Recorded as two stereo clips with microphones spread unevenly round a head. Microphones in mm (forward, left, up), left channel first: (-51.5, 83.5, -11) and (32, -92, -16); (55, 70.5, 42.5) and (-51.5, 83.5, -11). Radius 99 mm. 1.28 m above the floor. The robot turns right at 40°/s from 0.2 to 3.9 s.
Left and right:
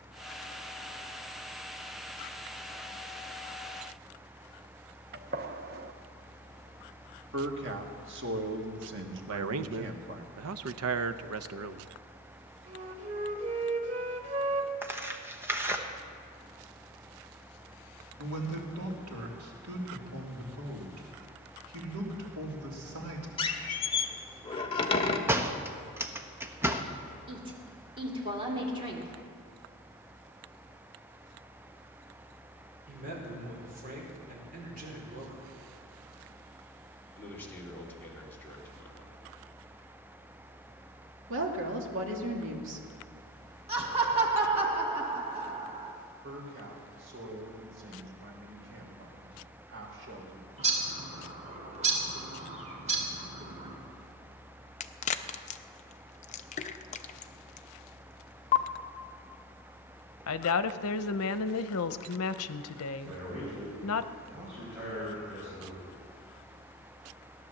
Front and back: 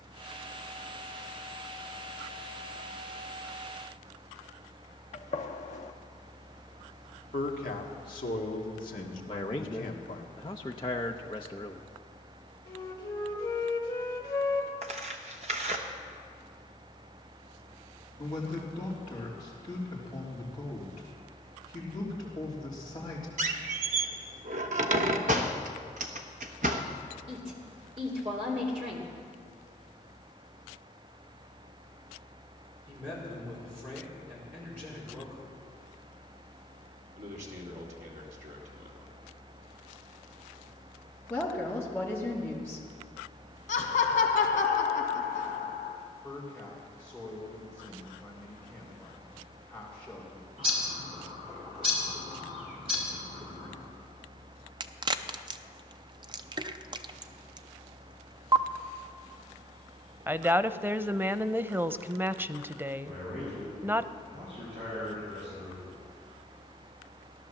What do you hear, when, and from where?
5.1 s a gunshot: 20° right, 0.7 m
7.3 s a man speaking: 35° right, 1.7 m
9.3 s a man speaking: 65° right, 0.7 m
12.7 s a flute: 15° right, 1.6 m
14.8 s tearing paper: 145° right, 1.1 m
18.2 s a man speaking: 75° right, 3 m
23.4 s a squeak: 165° left, 1.2 m
25.3 s a door slam: 145° right, 1.1 m
27.3 s a woman speaking: 130° right, 3 m
32.9 s a man speaking: 110° right, 5 m
37.2 s a man speaking: 165° right, 3 m
41.3 s a woman speaking: 90° right, 2.5 m
43.7 s laughter: 5° right, 2 m
46.2 s a man speaking: 90° right, 4 m
50.6 s a bird: 120° right, 3 m
54.8 s a crack: 165° left, 0.7 m
60.3 s a woman speaking: 100° left, 0.7 m
63.0 s a man speaking: 145° right, 6.5 m